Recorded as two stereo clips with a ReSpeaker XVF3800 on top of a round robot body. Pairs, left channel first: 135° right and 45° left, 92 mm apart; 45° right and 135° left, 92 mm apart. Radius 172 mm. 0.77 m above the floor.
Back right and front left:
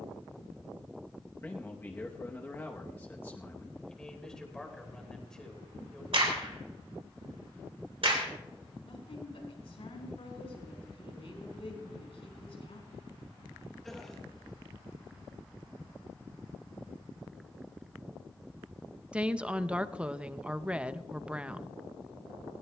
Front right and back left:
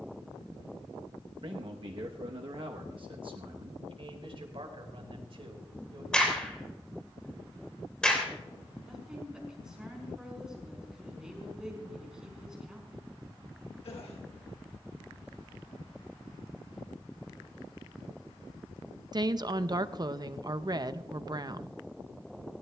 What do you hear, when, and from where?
1.4 s a man speaking: 155° left, 1.1 m
3.9 s a man speaking: 145° left, 2.5 m
6.1 s a crack: 35° left, 3.5 m
8.8 s a woman speaking: 140° right, 5 m
13.8 s a gasp: 50° right, 1.7 m
19.1 s a woman speaking: 120° left, 0.7 m